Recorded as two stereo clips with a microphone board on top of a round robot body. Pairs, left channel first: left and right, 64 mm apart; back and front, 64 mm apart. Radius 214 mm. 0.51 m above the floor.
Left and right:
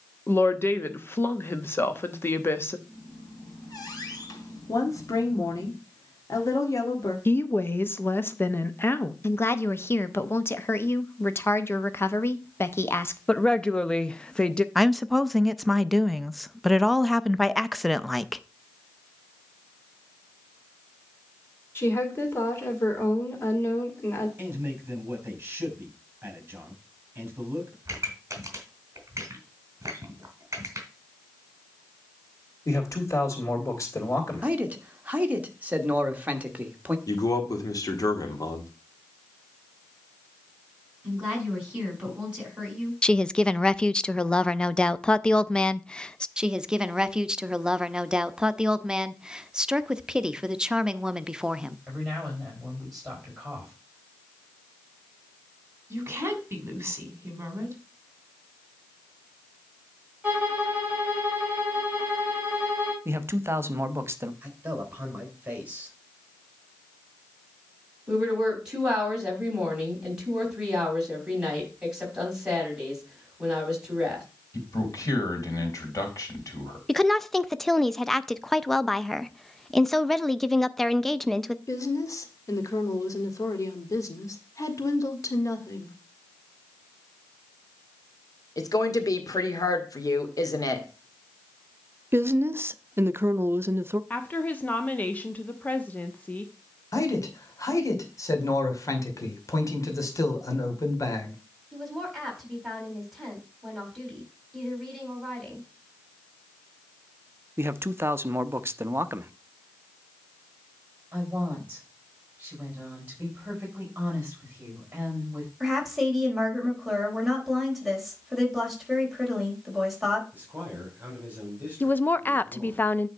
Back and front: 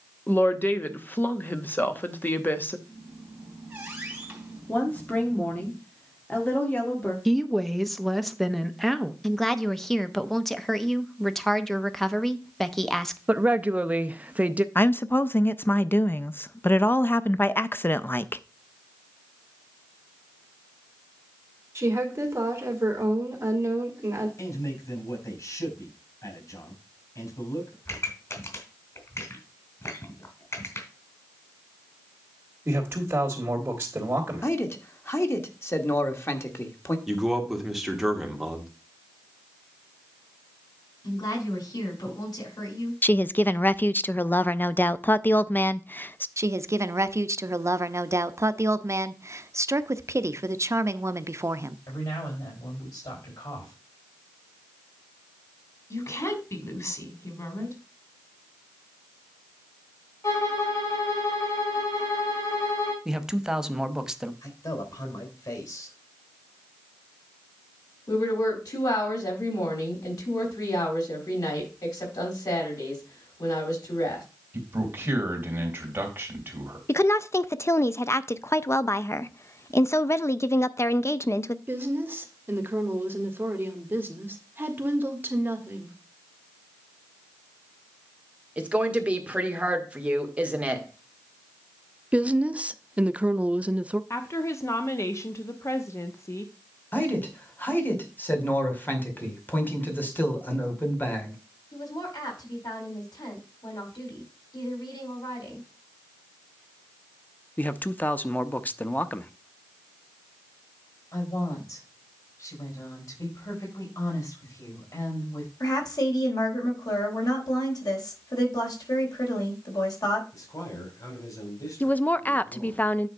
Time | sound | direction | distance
0.3 | a woman speaking | 130° left | 1.4 m
2.9 | a squeak | 70° left | 3 m
4.7 | a woman speaking | 120° left | 1.5 m
7.2 | a woman speaking | 90° left | 1.1 m
9.2 | a woman speaking | 100° left | 1.1 m
13.3 | a woman speaking | 30° left | 0.8 m
14.8 | a woman speaking | straight behind | 0.7 m
21.8 | a woman speaking | 40° left | 2.5 m
24.4 | a man speaking | 155° right | 4 m
27.9 | a pop | 135° right | 2 m
32.6 | a man speaking | 60° left | 3 m
34.4 | a man speaking | 150° right | 1.7 m
37.1 | a man speaking | 85° left | 2 m
41.0 | a woman speaking | 165° right | 5.5 m
43.0 | a woman speaking | 155° left | 0.7 m
46.4 | a woman speaking | 15° right | 0.8 m
51.9 | a man speaking | straight behind | 4.5 m
55.9 | a woman speaking | 145° right | 3 m
60.2 | a violin | 165° right | 4 m
63.0 | a man speaking | 75° right | 1.2 m
64.4 | a man speaking | 155° right | 3 m
68.1 | a woman speaking | 170° right | 5 m
74.5 | a man speaking | 55° left | 3 m
76.9 | a woman speaking | 175° left | 0.8 m
81.7 | a woman speaking | 55° left | 1.7 m
88.6 | a woman speaking | 70° left | 1.7 m
92.1 | a woman speaking | 60° right | 0.8 m
94.1 | a woman speaking | 150° left | 1.1 m
96.9 | a man speaking | 120° left | 2.5 m
101.7 | a woman speaking | straight behind | 4 m
107.6 | a man speaking | 125° right | 0.8 m
111.1 | a woman speaking | 160° right | 4.5 m
115.6 | a woman speaking | straight behind | 3.5 m
120.3 | a man speaking | 155° right | 3.5 m
121.8 | a woman speaking | 130° left | 0.7 m